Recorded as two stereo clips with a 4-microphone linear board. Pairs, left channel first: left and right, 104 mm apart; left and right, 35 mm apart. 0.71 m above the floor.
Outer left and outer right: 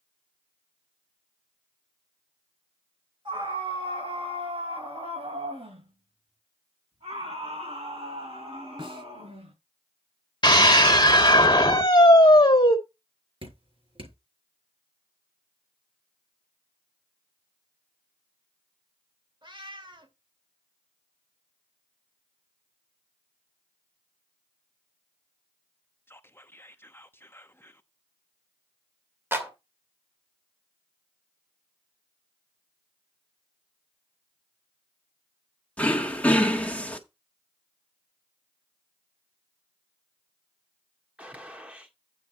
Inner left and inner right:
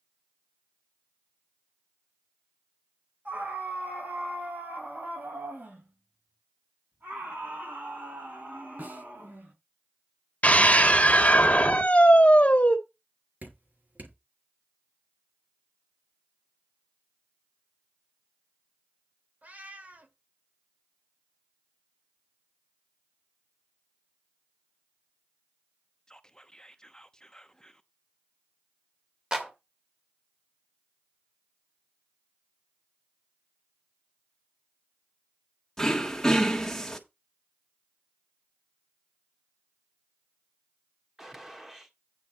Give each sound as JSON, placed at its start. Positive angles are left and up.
{"t": 3.2, "sound": "a scream", "side_deg": -55, "distance_m": 3.5}
{"t": 8.8, "sound": "a snare drum", "side_deg": -55, "distance_m": 5.5}
{"t": 10.4, "sound": "a scream", "side_deg": 50, "distance_m": 1.6}
{"t": 13.4, "sound": "dripping", "side_deg": -65, "distance_m": 7.0}
{"t": 19.4, "sound": "a cat meowing", "side_deg": -50, "distance_m": 1.4}
{"t": 26.1, "sound": "whispering", "side_deg": 20, "distance_m": 0.8}
{"t": 29.3, "sound": "a clap", "side_deg": -20, "distance_m": 1.9}
{"t": 35.8, "sound": "throat clearing", "side_deg": 15, "distance_m": 1.4}
{"t": 41.2, "sound": "a gunshot", "side_deg": -15, "distance_m": 1.4}